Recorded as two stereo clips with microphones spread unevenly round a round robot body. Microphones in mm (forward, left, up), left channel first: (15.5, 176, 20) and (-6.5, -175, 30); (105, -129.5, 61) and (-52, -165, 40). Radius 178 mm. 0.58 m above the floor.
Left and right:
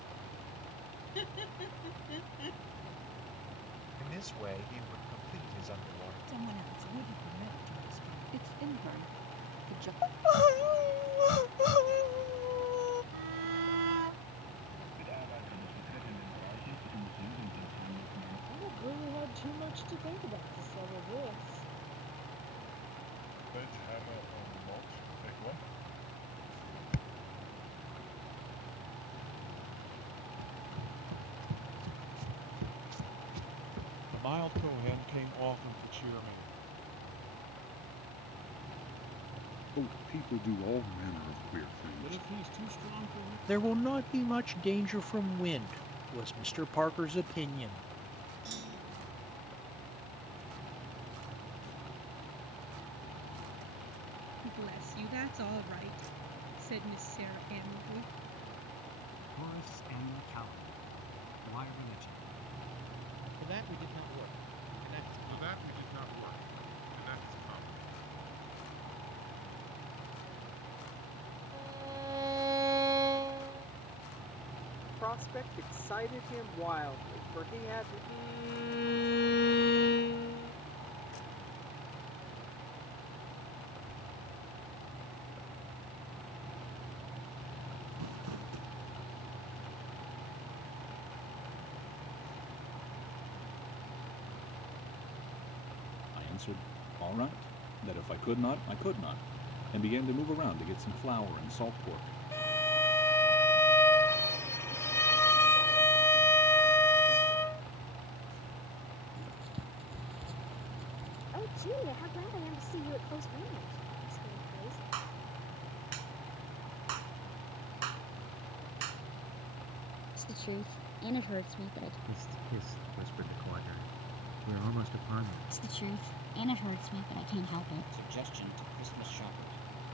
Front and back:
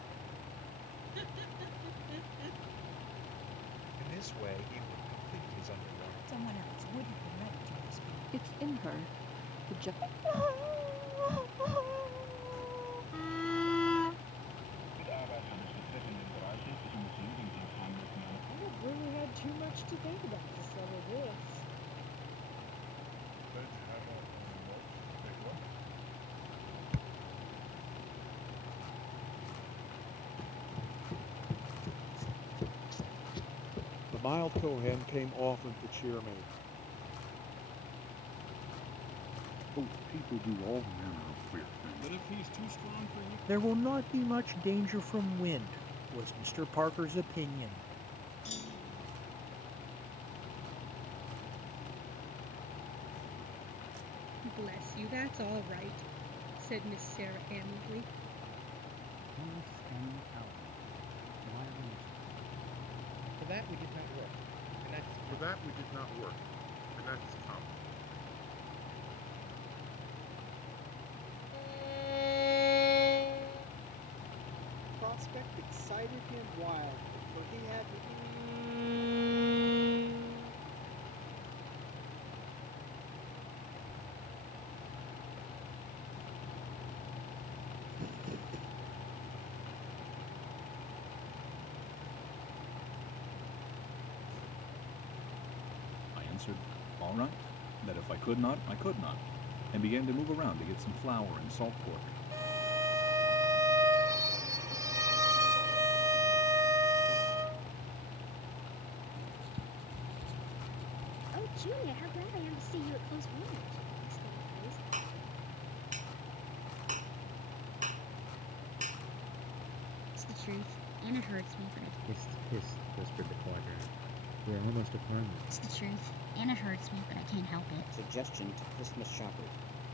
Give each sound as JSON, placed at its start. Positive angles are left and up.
{"t": 1.1, "sound": "laughter", "azimuth_deg": 155}
{"t": 4.0, "sound": "a man speaking", "azimuth_deg": -5}
{"t": 6.3, "sound": "a woman speaking", "azimuth_deg": -25}
{"t": 8.3, "sound": "a woman speaking", "azimuth_deg": -90}
{"t": 10.0, "sound": "crying", "azimuth_deg": 105}
{"t": 13.1, "sound": "a shout", "azimuth_deg": -70}
{"t": 15.0, "sound": "a man speaking", "azimuth_deg": -30}
{"t": 18.5, "sound": "a woman speaking", "azimuth_deg": -20}
{"t": 23.5, "sound": "hammering", "azimuth_deg": 150}
{"t": 30.4, "sound": "running footsteps", "azimuth_deg": -70}
{"t": 34.1, "sound": "a man speaking", "azimuth_deg": -60}
{"t": 39.8, "sound": "a man speaking", "azimuth_deg": 95}
{"t": 42.0, "sound": "a man speaking", "azimuth_deg": -20}
{"t": 43.5, "sound": "a man speaking", "azimuth_deg": 170}
{"t": 48.5, "sound": "a clunk", "azimuth_deg": -35}
{"t": 54.4, "sound": "a woman speaking", "azimuth_deg": -140}
{"t": 59.4, "sound": "a man speaking", "azimuth_deg": 125}
{"t": 63.4, "sound": "a man speaking", "azimuth_deg": -150}
{"t": 65.3, "sound": "a man speaking", "azimuth_deg": -60}
{"t": 71.5, "sound": "a violin", "azimuth_deg": -15}
{"t": 74.8, "sound": "a woman speaking", "azimuth_deg": 170}
{"t": 78.1, "sound": "a violin", "azimuth_deg": 150}
{"t": 83.9, "sound": "a whoosh", "azimuth_deg": -160}
{"t": 87.9, "sound": "crumpling", "azimuth_deg": -135}
{"t": 96.2, "sound": "a man speaking", "azimuth_deg": 30}
{"t": 102.3, "sound": "a violin", "azimuth_deg": 160}
{"t": 109.2, "sound": "writing", "azimuth_deg": -170}
{"t": 111.3, "sound": "a woman speaking", "azimuth_deg": 5}
{"t": 114.9, "sound": "a clap", "azimuth_deg": -130}
{"t": 120.2, "sound": "a woman speaking", "azimuth_deg": 165}
{"t": 122.1, "sound": "a man speaking", "azimuth_deg": -140}
{"t": 125.5, "sound": "a woman speaking", "azimuth_deg": 10}
{"t": 127.9, "sound": "a man speaking", "azimuth_deg": -60}